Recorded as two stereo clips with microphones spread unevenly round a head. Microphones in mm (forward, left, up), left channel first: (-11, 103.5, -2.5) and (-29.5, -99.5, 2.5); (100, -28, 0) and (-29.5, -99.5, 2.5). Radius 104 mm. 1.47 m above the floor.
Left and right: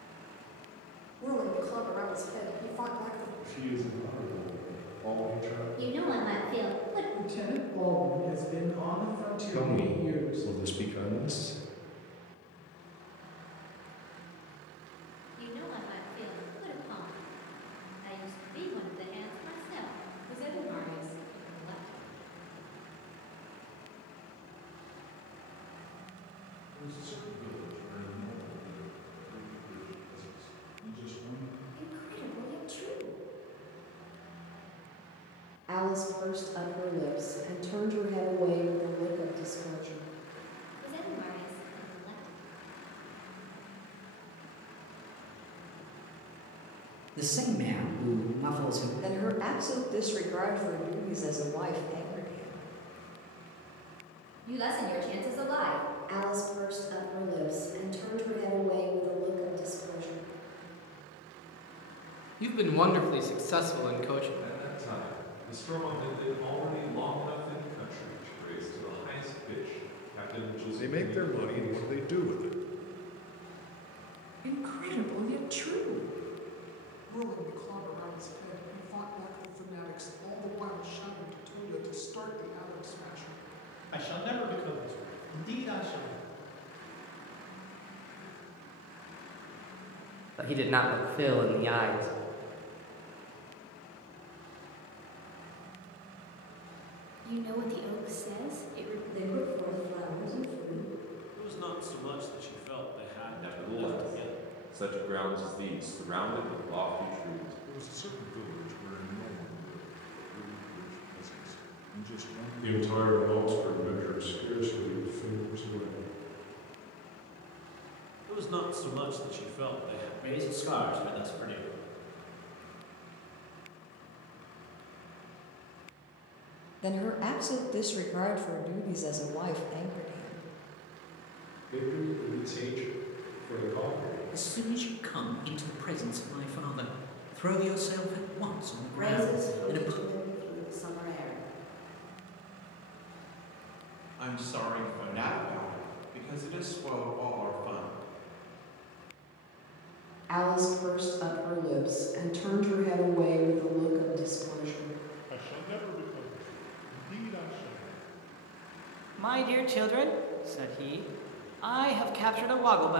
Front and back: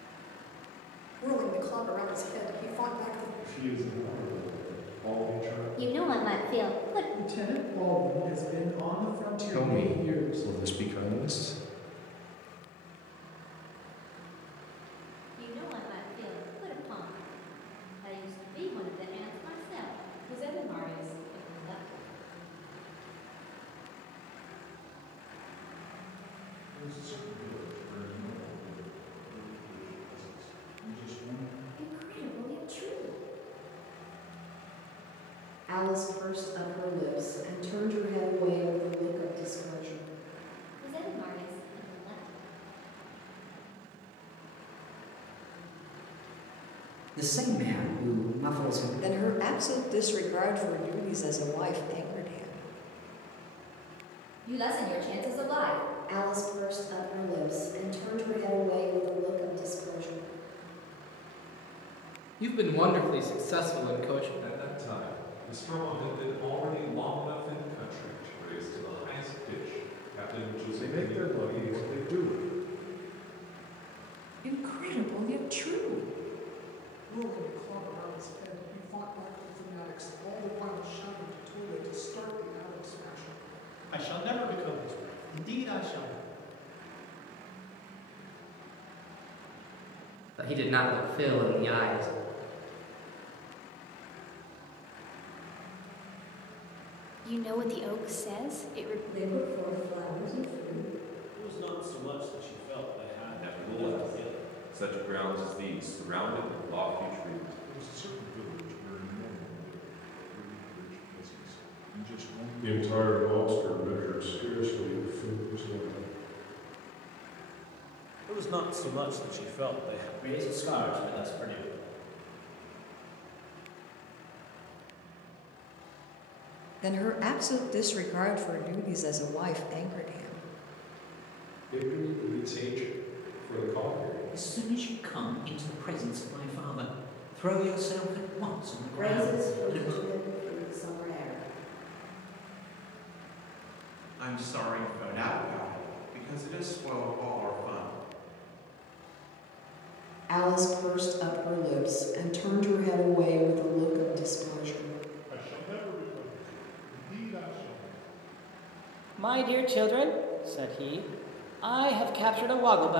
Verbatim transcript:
Whirling the club around his head, he fought back the... She is an honorable Lieutenant. You know I might feel... But Lieutenant Baldwin has been on the frontier for eight years. Will this be kindness? You know I might feel put upon. I used to be one of the ants myself. Was that an artist? There's a certain village where you know you just won. Incredible, yet true. Alice pursed up her lips and turned her head away with a look of displeasure. Was that an artist? The same man who muffles him, and her absolute disregard for duties as a wife angered him. You lessen your chances of life. Alice pursed up her lips and turned her head away with a look of displeasure. You've been wonderfully successful in coaching. At that time, the Stroma had been already long enough in the country to raise to the highest pitch. Captain Jose they make their money as they do it. Incredible, yet true. Whirling the club around his head, he fought back the fanatics, all the while shouting to Tola to start the Alex Smasher. I shall never become his wife. Indeed, I shall not. But he did not look Phil in the eyes. You know what the oak says? It they put forth flowers and fruit. It was not so much that she felt they had nevertheless. Such grounds as these, surrounded with lofty trees. There was a certain village where men lived, rich peasants, and just one. The entire Ulster measured scarcely a finger's length. It was not so much that she felt they had raised scars, but that's pretty good. Then her absolute disregard for her duties as a wife angered him. Give me the invitation for the coffee. As soon as you come into the presence of my father, throw yourself at once on the ground. Raises floated through the summer air. I'm sorry to find out about it, because it has spoiled all our fun. Alice pursed up her lips and turned her head away with a look of displeasure. I shall never become true. Indeed I shall. My dear children, said he, I have captured a Wogglebug.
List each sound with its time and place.
1.2 s a woman speaking: 10° left, 1.1 m
3.4 s a man speaking: 170° right, 1.9 m
5.8 s a woman speaking: 35° right, 0.6 m
7.1 s a woman speaking: 10° left, 2 m
9.5 s a man speaking: 30° left, 0.7 m
15.4 s a woman speaking: 140° left, 1.0 m
20.2 s a woman speaking: 130° left, 1.4 m
26.7 s a man speaking: straight behind, 1.6 m
31.8 s a woman speaking: 155° left, 1.5 m
35.7 s a woman speaking: 170° right, 0.5 m
40.8 s a woman speaking: 145° left, 1.0 m
47.2 s a man speaking: 150° right, 1.0 m
49.0 s a woman speaking: 10° right, 0.8 m
54.5 s a woman speaking: 115° right, 1.4 m
56.1 s a woman speaking: 130° right, 1.9 m
62.4 s a man speaking: 65° left, 0.6 m
64.4 s a man speaking: 80° left, 1.4 m
70.8 s a man speaking: 135° left, 0.5 m
74.4 s a woman speaking: 125° right, 0.8 m
77.1 s a woman speaking: 70° left, 1.1 m
83.9 s a man speaking: 40° left, 1.1 m
90.4 s a man speaking: 175° right, 0.5 m
97.2 s a woman speaking: 60° right, 0.6 m
99.1 s a woman speaking: 125° right, 1.7 m
101.4 s a man speaking: 85° left, 0.8 m
103.3 s a man speaking: 160° right, 0.7 m
107.7 s a man speaking: 160° left, 0.7 m
112.6 s a man speaking: 100° left, 1.5 m
118.3 s a man speaking: 80° right, 0.8 m
120.2 s a man speaking: 70° left, 1.3 m
126.8 s a woman speaking: 20° left, 0.5 m
131.7 s a man speaking: 40° left, 1.8 m
134.3 s a man speaking: 120° left, 0.8 m
139.0 s a woman speaking: 90° left, 1.3 m
144.2 s a woman speaking: 160° right, 1.2 m
150.3 s a woman speaking: 10° right, 1.2 m
155.3 s a man speaking: 140° left, 0.5 m
159.2 s a man speaking: 90° right, 0.5 m